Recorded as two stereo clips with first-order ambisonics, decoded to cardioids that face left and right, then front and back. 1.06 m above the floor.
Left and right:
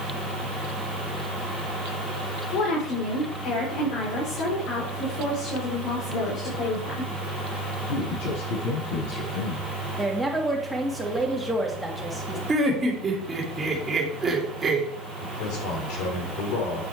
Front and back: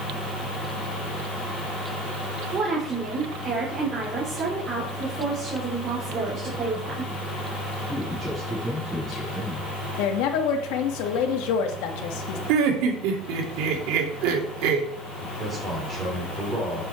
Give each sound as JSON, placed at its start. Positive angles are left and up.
{"t": 2.5, "sound": "a woman speaking", "azimuth_deg": 120, "distance_m": 3.5}
{"t": 7.9, "sound": "a man speaking", "azimuth_deg": 105, "distance_m": 5.5}
{"t": 10.0, "sound": "a woman speaking", "azimuth_deg": 0, "distance_m": 1.8}
{"t": 12.5, "sound": "laughter", "azimuth_deg": -165, "distance_m": 2.5}
{"t": 15.2, "sound": "a man speaking", "azimuth_deg": 110, "distance_m": 3.5}